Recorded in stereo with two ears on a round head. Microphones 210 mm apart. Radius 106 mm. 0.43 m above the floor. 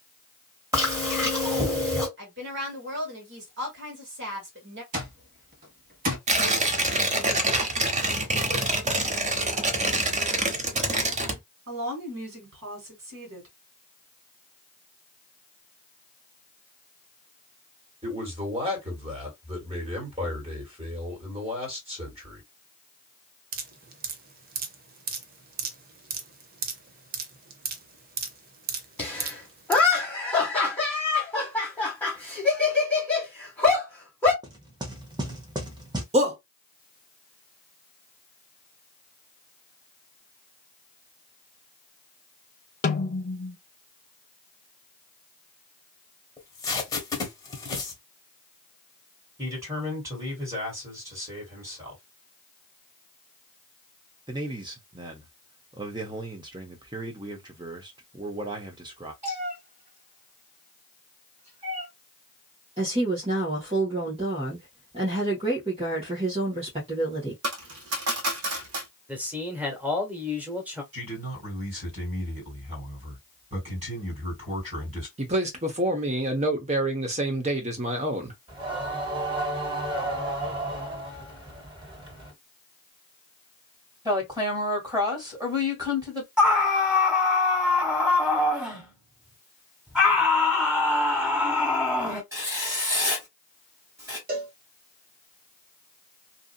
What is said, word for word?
I've been around the world and have used all kinds of salves, but never... A long and musing pause succeeded. It was the lack of that that made Empire Day fail in the last century. He determined to leave his asses to save himself. The navies, then, of the Hellenes during the period we have traversed were what I have described. As he was now a full-grown dog, and had a great regard for his own respectability. The scene had all the usual charm. She did not release it immediately, however, but continued her torture and dis- He placed before me a note bearing the same date as my own. Shall I clamber across, or will you come to the... Ah! Ah!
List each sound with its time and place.
0.7 s chewing: 15° right (ahead or behind), 1.9 m
2.2 s a woman speaking: 50° right (ahead or behind), 1.7 m
4.9 s an alarm clock: 35° right (ahead or behind), 1.3 m
6.3 s tearing paper: 30° right (ahead or behind), 0.7 m
11.7 s a woman speaking: 60° right (ahead or behind), 1.8 m
18.0 s a man speaking: 25° right (ahead or behind), 2 m
23.5 s dripping: 40° right (ahead or behind), 0.5 m
29.0 s laughter: 5° left (ahead or behind), 1.5 m
34.4 s knocking: 20° right (ahead or behind), 0.7 m
36.1 s a shout: 25° right (ahead or behind), 0.8 m
42.8 s a snare drum: 35° left (ahead or behind), 0.7 m
46.4 s tape being pulled: 15° left (ahead or behind), 1.2 m
49.4 s a man speaking: 15° right (ahead or behind), 2 m
54.3 s a man speaking: 20° right (ahead or behind), 0.7 m
59.2 s a cat meowing: 30° right (ahead or behind), 1.7 m
62.8 s a woman speaking: 25° right (ahead or behind), 1.2 m
67.4 s a dropped coin: 65° right (ahead or behind), 1.3 m
69.1 s a man speaking: 5° right (ahead or behind), 1.1 m
70.9 s a man speaking: 25° right (ahead or behind), 2 m
75.2 s a man speaking: 30° right (ahead or behind), 0.8 m
78.5 s singing: 20° right (ahead or behind), 2 m
84.0 s a woman speaking: 15° right (ahead or behind), 1.7 m
86.4 s a scream: 5° right (ahead or behind), 1.6 m
92.3 s writing: 15° right (ahead or behind), 1.9 m
94.3 s a cowbell: 35° right (ahead or behind), 1.1 m